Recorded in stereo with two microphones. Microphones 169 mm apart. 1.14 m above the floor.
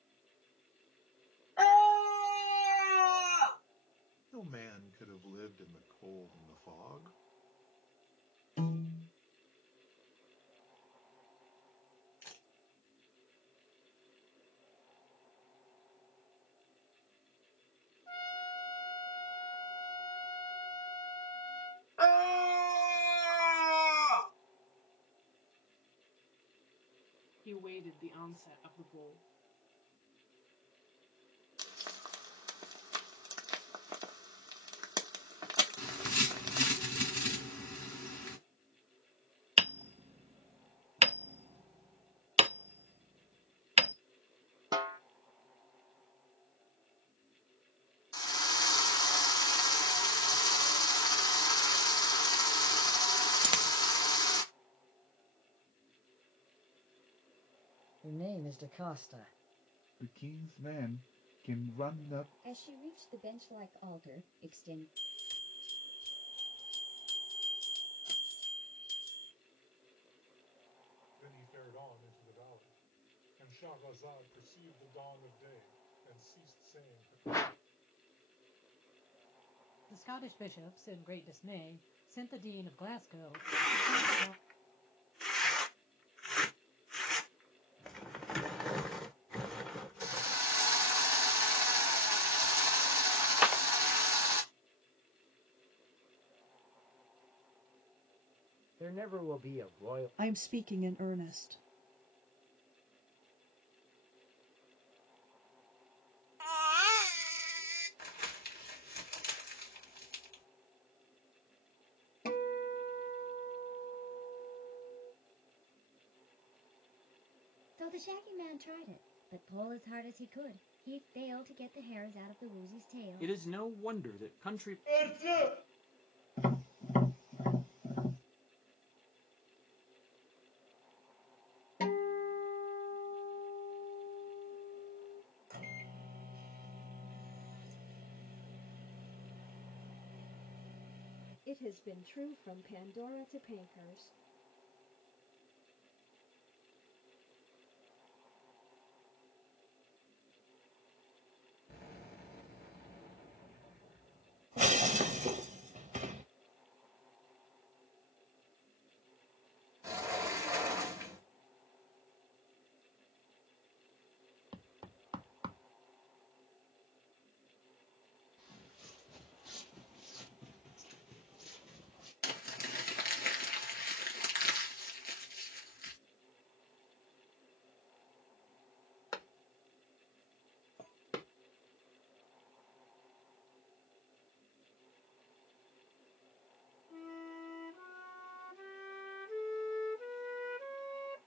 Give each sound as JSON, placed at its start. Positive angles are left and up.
{"t": 1.6, "sound": "a scream", "side_deg": 10, "distance_m": 1.4}
{"t": 4.3, "sound": "a man speaking", "side_deg": 10, "distance_m": 1.0}
{"t": 8.6, "sound": "a piano", "side_deg": 55, "distance_m": 0.9}
{"t": 12.2, "sound": "a camera shutter", "side_deg": 15, "distance_m": 1.4}
{"t": 18.1, "sound": "a trumpet", "side_deg": 30, "distance_m": 1.3}
{"t": 22.0, "sound": "a scream", "side_deg": 20, "distance_m": 1.9}
{"t": 27.4, "sound": "a woman speaking", "side_deg": 50, "distance_m": 1.5}
{"t": 31.6, "sound": "frying", "side_deg": -25, "distance_m": 0.7}
{"t": 35.8, "sound": "a bird", "side_deg": 15, "distance_m": 1.9}
{"t": 39.6, "sound": "hammering", "side_deg": -40, "distance_m": 0.5}
{"t": 44.7, "sound": "a snare drum", "side_deg": -25, "distance_m": 0.6}
{"t": 48.1, "sound": "a drill", "side_deg": 25, "distance_m": 0.7}
{"t": 53.4, "sound": "a dropped coin", "side_deg": -30, "distance_m": 0.6}
{"t": 58.0, "sound": "a man speaking", "side_deg": -5, "distance_m": 0.8}
{"t": 60.0, "sound": "a man speaking", "side_deg": 50, "distance_m": 0.8}
{"t": 62.4, "sound": "a woman speaking", "side_deg": -55, "distance_m": 1.2}
{"t": 65.0, "sound": "a bell", "side_deg": 75, "distance_m": 1.5}
{"t": 71.2, "sound": "a man speaking", "side_deg": 75, "distance_m": 1.9}
{"t": 77.2, "sound": "a whoosh", "side_deg": 20, "distance_m": 0.6}
{"t": 79.9, "sound": "a man speaking", "side_deg": 15, "distance_m": 0.9}
{"t": 83.3, "sound": "tearing paper", "side_deg": 5, "distance_m": 0.8}
{"t": 90.0, "sound": "a drill", "side_deg": -15, "distance_m": 1.2}
{"t": 93.4, "sound": "a clap", "side_deg": -10, "distance_m": 0.6}
{"t": 98.8, "sound": "a man speaking", "side_deg": -15, "distance_m": 0.8}
{"t": 100.2, "sound": "a woman speaking", "side_deg": -55, "distance_m": 0.7}
{"t": 106.4, "sound": "a baby crying", "side_deg": -15, "distance_m": 0.6}
{"t": 108.0, "sound": "crumpling", "side_deg": 85, "distance_m": 1.9}
{"t": 112.2, "sound": "a guitar", "side_deg": 70, "distance_m": 1.1}
{"t": 117.8, "sound": "a woman speaking", "side_deg": -70, "distance_m": 0.7}
{"t": 123.2, "sound": "a man speaking", "side_deg": 5, "distance_m": 1.0}
{"t": 124.9, "sound": "a scream", "side_deg": 70, "distance_m": 2.0}
{"t": 126.4, "sound": "tapping", "side_deg": 55, "distance_m": 1.1}
{"t": 131.8, "sound": "a guitar", "side_deg": 60, "distance_m": 1.4}
{"t": 135.5, "sound": "a microwave", "side_deg": -70, "distance_m": 1.0}
{"t": 141.5, "sound": "a woman speaking", "side_deg": 65, "distance_m": 1.0}
{"t": 151.7, "sound": "an explosion", "side_deg": 85, "distance_m": 2.0}
{"t": 154.6, "sound": "breaking glass", "side_deg": -50, "distance_m": 0.7}
{"t": 159.8, "sound": "a sliding door", "side_deg": -20, "distance_m": 0.8}
{"t": 164.5, "sound": "knocking", "side_deg": -30, "distance_m": 0.6}
{"t": 168.4, "sound": "footsteps", "side_deg": 0, "distance_m": 1.6}
{"t": 172.2, "sound": "crumpling", "side_deg": 75, "distance_m": 1.3}
{"t": 179.1, "sound": "a clap", "side_deg": 20, "distance_m": 1.5}
{"t": 180.8, "sound": "a clink", "side_deg": 45, "distance_m": 1.2}
{"t": 186.9, "sound": "a flute", "side_deg": 0, "distance_m": 1.1}